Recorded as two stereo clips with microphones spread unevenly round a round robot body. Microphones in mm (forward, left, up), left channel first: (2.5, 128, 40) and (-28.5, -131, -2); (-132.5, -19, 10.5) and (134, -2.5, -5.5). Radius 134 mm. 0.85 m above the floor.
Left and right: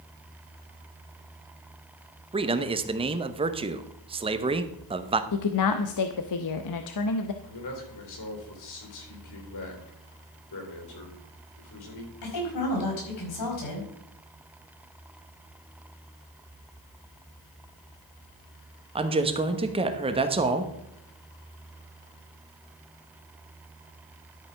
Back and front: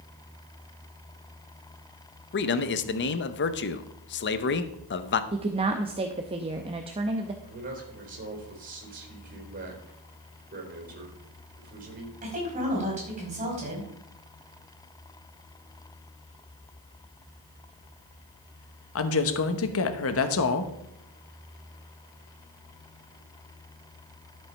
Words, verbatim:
Freedom is the name of virtue. Slavery of vi- He could not mistake the figure in a turning of the... I'm asking myself, since he came back, grab answer. If there's any... I think Ronald ought to be consulted. I'm just going to get her, that's all.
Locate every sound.
2.3 s a man speaking: 145° right, 0.8 m
5.3 s a woman speaking: 70° left, 0.7 m
7.4 s a man speaking: 65° left, 4 m
12.2 s a woman speaking: 70° left, 4.5 m
18.9 s a woman speaking: 155° right, 1.1 m